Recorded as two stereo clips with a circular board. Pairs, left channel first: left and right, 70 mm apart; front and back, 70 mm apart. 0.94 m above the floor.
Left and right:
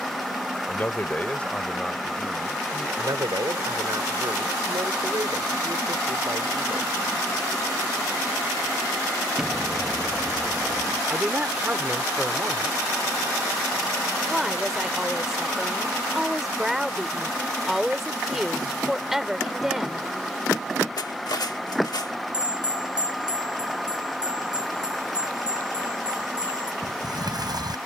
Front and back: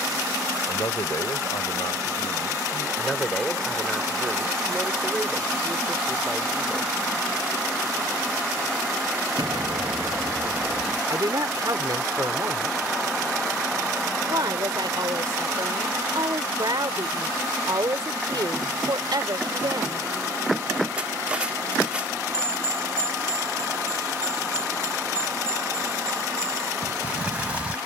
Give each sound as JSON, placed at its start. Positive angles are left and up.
{"t": 0.7, "sound": "a man speaking", "azimuth_deg": 30}
{"t": 3.0, "sound": "a man speaking", "azimuth_deg": -85}
{"t": 9.4, "sound": "an explosion", "azimuth_deg": -175}
{"t": 11.1, "sound": "a man speaking", "azimuth_deg": -160}
{"t": 14.3, "sound": "a woman speaking", "azimuth_deg": -175}
{"t": 21.0, "sound": "cutlery clinking", "azimuth_deg": 110}
{"t": 22.3, "sound": "a bell", "azimuth_deg": -75}
{"t": 26.8, "sound": "a sliding door", "azimuth_deg": -105}